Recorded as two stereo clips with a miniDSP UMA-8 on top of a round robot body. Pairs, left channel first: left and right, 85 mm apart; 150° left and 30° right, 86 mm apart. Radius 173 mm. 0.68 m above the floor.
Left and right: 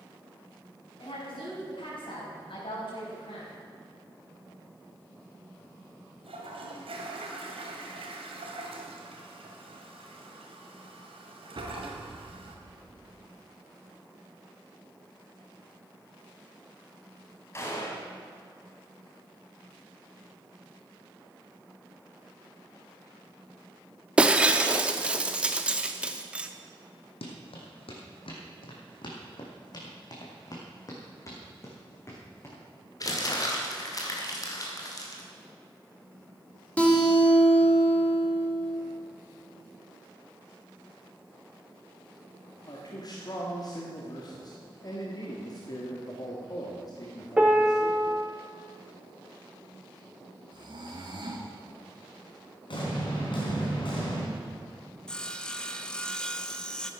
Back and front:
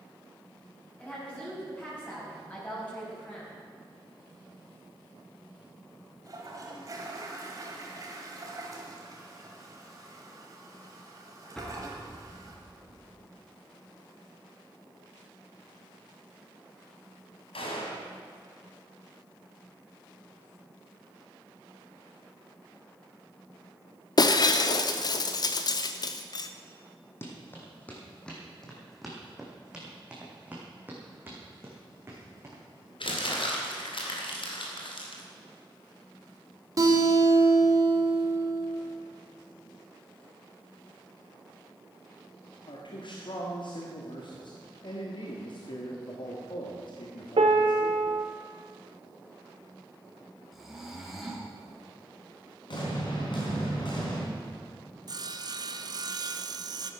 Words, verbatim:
It had a zoom pass out, idolatry of the crown. Two strong single verses, and indeed the spirit of the whole poem is taken from this.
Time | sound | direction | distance
1.0 | a woman speaking | 75° left | 5 m
6.2 | a toilet flushing | 80° right | 1.6 m
11.6 | an explosion | 125° right | 0.6 m
17.5 | a gunshot | 150° left | 1.9 m
24.2 | breaking glass | 170° right | 0.5 m
27.2 | running footsteps | 85° left | 2 m
33.0 | crumpling | 135° left | 2.5 m
36.8 | a guitar | 15° left | 2.5 m
42.7 | a man speaking | 130° left | 1.7 m
47.4 | a piano | 10° right | 0.8 m
50.5 | snoring | 120° right | 2.5 m
52.7 | an explosion | 120° left | 3.5 m
55.1 | sawing | 10° left | 0.8 m